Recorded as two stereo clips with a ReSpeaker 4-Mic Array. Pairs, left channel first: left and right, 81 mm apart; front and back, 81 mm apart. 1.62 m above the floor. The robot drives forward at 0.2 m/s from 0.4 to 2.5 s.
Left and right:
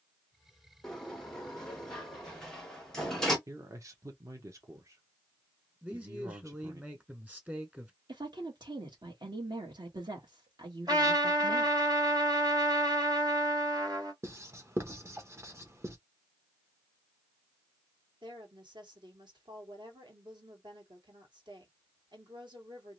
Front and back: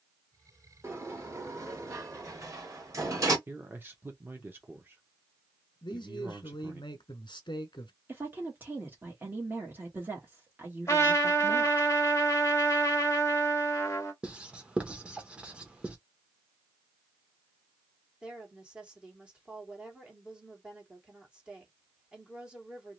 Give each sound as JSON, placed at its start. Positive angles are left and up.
{"t": 0.8, "sound": "a sliding door", "azimuth_deg": 165, "distance_m": 1.2}
{"t": 3.5, "sound": "a man speaking", "azimuth_deg": -125, "distance_m": 0.7}
{"t": 5.8, "sound": "a man speaking", "azimuth_deg": -20, "distance_m": 1.0}
{"t": 8.1, "sound": "a woman speaking", "azimuth_deg": -115, "distance_m": 1.2}
{"t": 10.9, "sound": "a trumpet", "azimuth_deg": -55, "distance_m": 1.0}
{"t": 14.2, "sound": "writing", "azimuth_deg": -115, "distance_m": 0.9}
{"t": 18.2, "sound": "a woman speaking", "azimuth_deg": -105, "distance_m": 1.5}